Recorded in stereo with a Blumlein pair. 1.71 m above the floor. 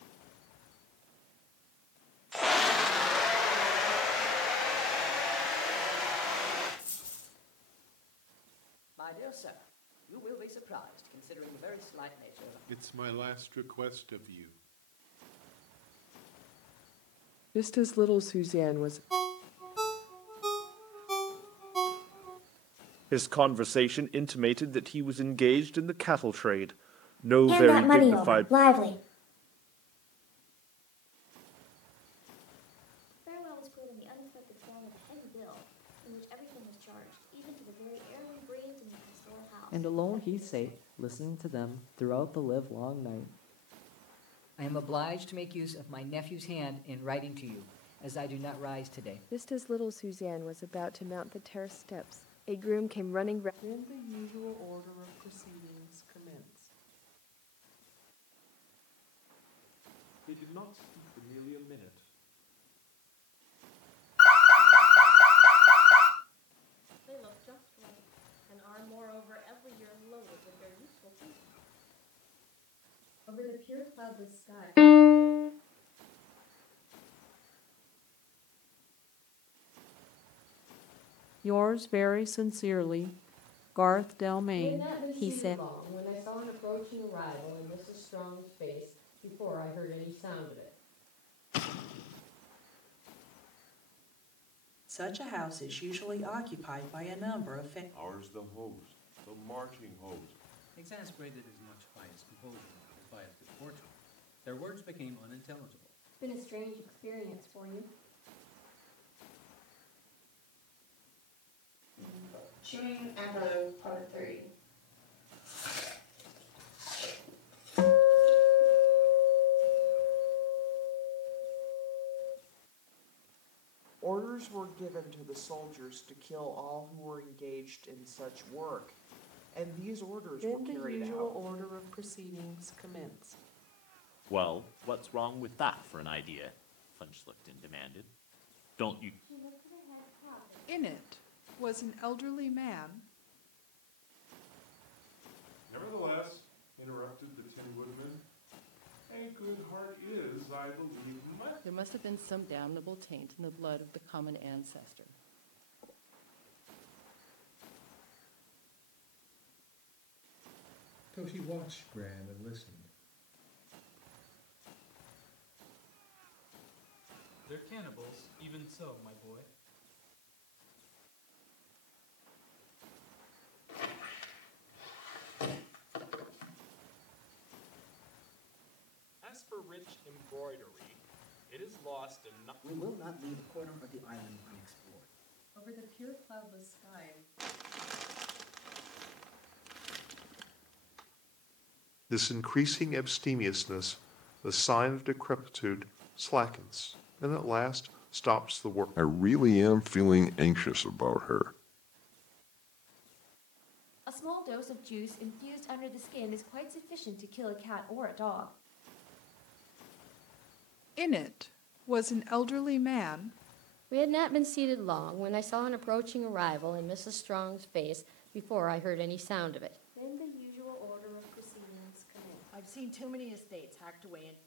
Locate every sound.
2.3 s a scream: straight ahead, 1.0 m; by 6.7 s 30° left, 5.5 m
6.8 s a dropped coin: 65° left, 5.5 m
9.0 s a man speaking: 60° left, 3 m
12.7 s a man speaking: 65° right, 1.0 m
17.6 s a woman speaking: 40° left, 0.9 m
19.1 s a ringtone: 5° right, 1.9 m
23.1 s a man speaking: 25° right, 0.5 m
27.5 s a woman speaking: 30° left, 3.5 m
33.1 s a woman speaking: 45° left, 4 m
39.7 s a man speaking: 40° left, 1.1 m
44.6 s a man speaking: 25° left, 2.5 m
49.3 s a woman speaking: 15° left, 0.6 m
53.6 s a woman speaking: 45° left, 2.5 m
60.3 s a man speaking: 50° left, 2 m
64.2 s an alarm: 30° left, 4.5 m
67.1 s a woman speaking: 20° left, 8.5 m
73.3 s a woman speaking: 35° left, 8.5 m
74.8 s a piano: 30° left, 1.1 m
81.4 s a woman speaking: 25° left, 0.9 m
84.6 s a woman speaking: 45° left, 6 m
91.5 s an explosion: 50° left, 0.8 m
94.9 s a woman speaking: straight ahead, 4.5 m
97.9 s a man speaking: 10° left, 3.5 m
100.8 s a man speaking: 35° left, 4 m
106.2 s a woman speaking: 35° left, 4.5 m
112.0 s chewing: 40° left, 9 m
117.8 s a guitar: 45° left, 1.7 m
124.0 s a woman speaking: 5° right, 2.5 m
130.4 s a woman speaking: 10° right, 3 m
134.3 s a man speaking: 40° left, 1.3 m
139.2 s a woman speaking: 65° left, 4 m
140.7 s a woman speaking: 50° left, 1.2 m
145.7 s a man speaking: 70° left, 5.5 m
151.6 s a woman speaking: 60° right, 0.7 m
155.8 s footsteps: 50° left, 5.5 m
161.1 s a man speaking: straight ahead, 8.5 m
167.5 s a man speaking: 35° left, 7 m
173.7 s a squeak: 55° left, 4 m
179.2 s a man speaking: 5° left, 5 m
182.6 s a man speaking: 20° left, 7 m
185.6 s a woman speaking: 25° left, 10 m
187.4 s crumpling: 10° right, 2.5 m
192.1 s a man speaking: 10° left, 1.3 m
199.0 s a man speaking: 20° left, 0.6 m
204.1 s a woman speaking: 50° left, 2.5 m
211.0 s a woman speaking: 20° left, 0.8 m
213.9 s a woman speaking: 40° right, 1.0 m
219.9 s a woman speaking: 60° left, 3.5 m
222.5 s a woman speaking: 15° left, 6 m